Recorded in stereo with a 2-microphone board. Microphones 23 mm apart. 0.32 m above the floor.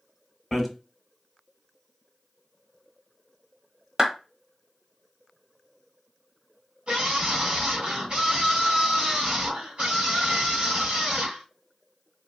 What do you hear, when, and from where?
0.5 s hammering: centre (ahead or behind), 1.6 m
4.0 s a clap: 35° right (ahead or behind), 1.2 m
6.9 s a scream: 60° right (ahead or behind), 2.5 m